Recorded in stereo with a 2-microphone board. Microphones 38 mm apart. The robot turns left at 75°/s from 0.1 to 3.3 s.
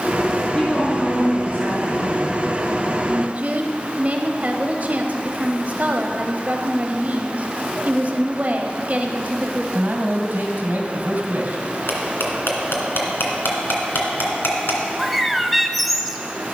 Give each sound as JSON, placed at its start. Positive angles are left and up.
{"t": 0.5, "sound": "a woman speaking", "azimuth_deg": 10, "distance_m": 4.0}
{"t": 3.1, "sound": "a woman speaking", "side_deg": -50, "distance_m": 1.6}
{"t": 9.7, "sound": "a man speaking", "side_deg": -45, "distance_m": 3.0}
{"t": 11.9, "sound": "cutlery clinking", "side_deg": 75, "distance_m": 2.5}
{"t": 15.0, "sound": "a bird", "side_deg": 0, "distance_m": 0.7}